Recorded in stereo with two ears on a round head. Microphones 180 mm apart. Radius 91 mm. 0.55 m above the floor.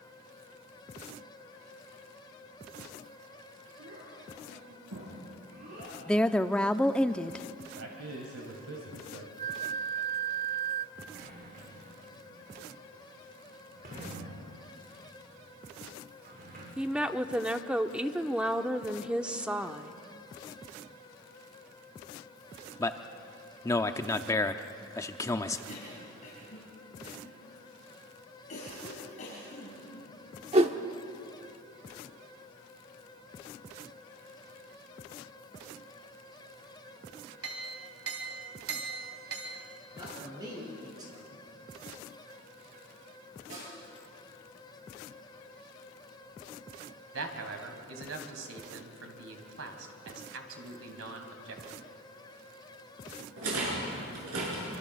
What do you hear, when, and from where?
3.8 s a child speaking: 85° right, 7.5 m
6.1 s a woman speaking: 5° left (ahead or behind), 0.6 m
7.8 s a man speaking: 75° right (ahead or behind), 2.5 m
9.4 s a flute: 50° right (ahead or behind), 0.6 m
10.9 s a sliding door: 50° right (ahead or behind), 7 m
16.8 s a woman speaking: 5° right (ahead or behind), 1.0 m
22.8 s a man speaking: 15° left (ahead or behind), 0.7 m
25.7 s a cough: 35° left (ahead or behind), 5 m
30.5 s a whoosh: 30° right (ahead or behind), 1.1 m
37.4 s a clink: 80° right, 2.5 m
39.9 s a man speaking: 20° right (ahead or behind), 6.5 m
43.5 s a snare drum: 75° right (ahead or behind), 9.5 m
47.1 s a man speaking: 70° right (ahead or behind), 3.5 m
53.4 s a rattle: 80° right, 9 m